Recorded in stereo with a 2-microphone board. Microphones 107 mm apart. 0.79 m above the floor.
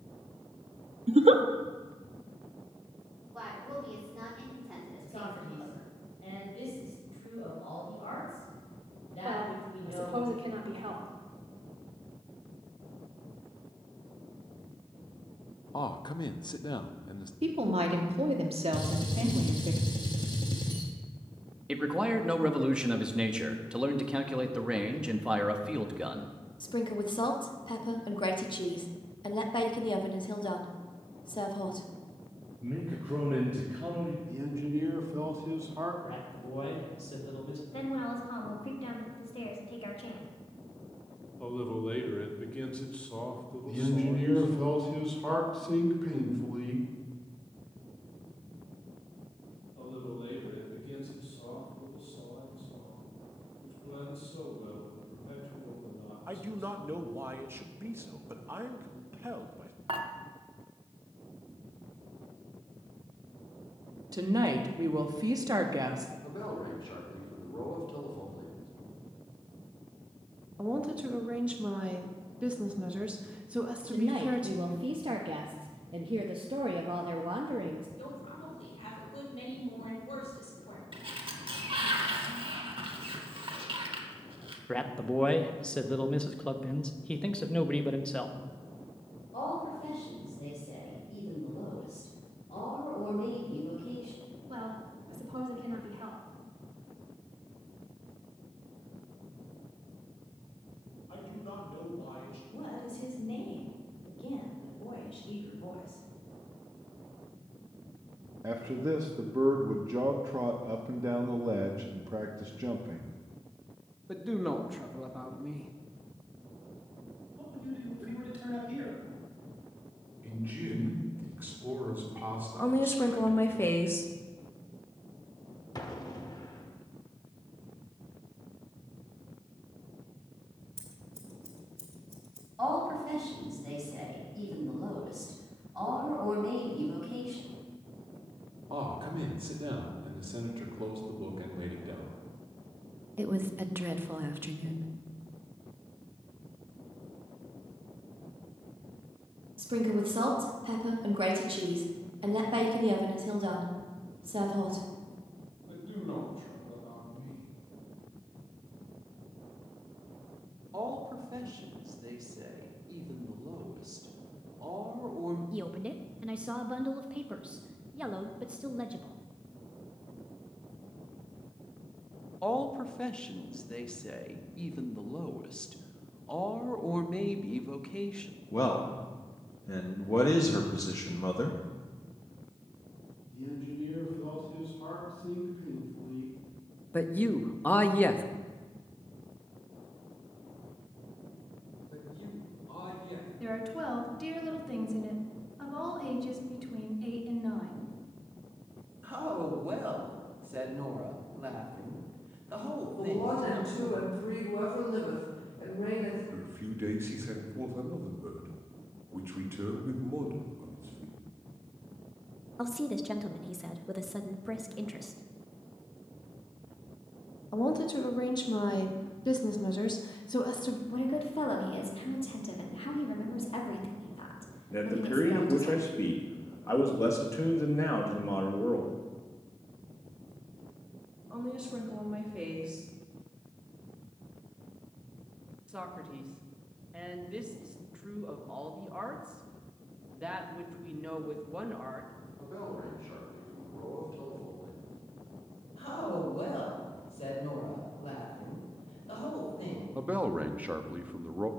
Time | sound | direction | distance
1.1 | a giggle | 75° right (ahead or behind) | 0.6 m
3.3 | a woman speaking | 5° right (ahead or behind) | 3 m
5.1 | a man speaking | 80° left | 4.5 m
9.2 | a woman speaking | 60° right (ahead or behind) | 1.9 m
15.7 | a man speaking | 40° left (ahead or behind) | 0.5 m
17.4 | a woman speaking | 65° right (ahead or behind) | 1.2 m
18.7 | a gunshot | 40° left (ahead or behind) | 1.0 m
21.7 | a man speaking | 10° right (ahead or behind) | 0.9 m
26.6 | a woman speaking | 45° left (ahead or behind) | 0.9 m
32.6 | a man speaking | 15° right (ahead or behind) | 1.3 m
34.3 | a man speaking | 30° right (ahead or behind) | 1.1 m
36.0 | a man speaking | 70° left (ahead or behind) | 2.5 m
37.7 | a woman speaking | 60° left (ahead or behind) | 1.9 m
41.4 | a man speaking | 10° left (ahead or behind) | 1.2 m
43.7 | a man speaking | 5° left (ahead or behind) | 2 m
49.8 | a man speaking | 65° left (ahead or behind) | 4.5 m
56.3 | a man speaking | 25° right (ahead or behind) | 0.7 m
59.9 | dishes clattering | 55° right (ahead or behind) | 0.8 m
64.1 | a woman speaking | 35° right (ahead or behind) | 0.8 m
66.2 | a man speaking | 45° left (ahead or behind) | 2.5 m
70.6 | a woman speaking | 10° right (ahead or behind) | 0.8 m
73.9 | a woman speaking | 50° right (ahead or behind) | 0.7 m
78.0 | a woman speaking | 80° left | 4 m
80.9 | a sliding door | 55° right (ahead or behind) | 1.0 m
84.7 | a man speaking | 10° left (ahead or behind) | 0.7 m
89.3 | a woman speaking | 80° left | 3 m
94.5 | a woman speaking | 55° right (ahead or behind) | 1.7 m
101.1 | a man speaking | 65° left (ahead or behind) | 4 m
102.5 | a woman speaking | 60° left (ahead or behind) | 2.5 m
108.4 | a man speaking | 30° right (ahead or behind) | 0.7 m
114.1 | a man speaking | centre (ahead or behind) | 0.6 m
117.4 | a man speaking | 15° right (ahead or behind) | 4.5 m
120.2 | a man speaking | 20° right (ahead or behind) | 2 m
122.6 | a woman speaking | 20° left (ahead or behind) | 0.8 m
125.8 | an explosion | 35° left (ahead or behind) | 0.9 m
130.8 | scissors | 65° right (ahead or behind) | 1.6 m
132.6 | a woman speaking | centre (ahead or behind) | 4.5 m
138.7 | a man speaking | 55° right (ahead or behind) | 1.8 m
143.2 | a woman speaking | 20° right (ahead or behind) | 0.7 m
149.6 | a woman speaking | 55° right (ahead or behind) | 1.5 m
155.7 | a man speaking | 65° left (ahead or behind) | 3 m
160.7 | a woman speaking | 35° right (ahead or behind) | 1.2 m
165.5 | a woman speaking | 10° right (ahead or behind) | 0.5 m
172.4 | a woman speaking | 10° left (ahead or behind) | 0.7 m
178.5 | a man speaking | 30° left (ahead or behind) | 0.8 m
183.3 | a man speaking | 60° left (ahead or behind) | 5 m
186.9 | a man speaking | 15° left (ahead or behind) | 0.6 m
191.9 | a man speaking | 50° left (ahead or behind) | 3 m
193.4 | a woman speaking | centre (ahead or behind) | 1.8 m
199.0 | a woman speaking | 20° right (ahead or behind) | 1.7 m
203.0 | a woman speaking | 70° left (ahead or behind) | 2.0 m
206.3 | a man speaking | 25° right (ahead or behind) | 1.2 m
212.6 | a woman speaking | centre (ahead or behind) | 0.6 m
217.5 | a woman speaking | 40° left (ahead or behind) | 0.9 m
220.9 | a woman speaking | 60° left (ahead or behind) | 1.3 m
224.7 | a man speaking | 30° left (ahead or behind) | 1.3 m
231.3 | a woman speaking | 10° right (ahead or behind) | 1.1 m
235.7 | a man speaking | 10° right (ahead or behind) | 1.0 m
242.4 | a man speaking | 30° left (ahead or behind) | 4.5 m
245.8 | a woman speaking | 80° left | 3.5 m
249.9 | a man speaking | 15° right (ahead or behind) | 0.6 m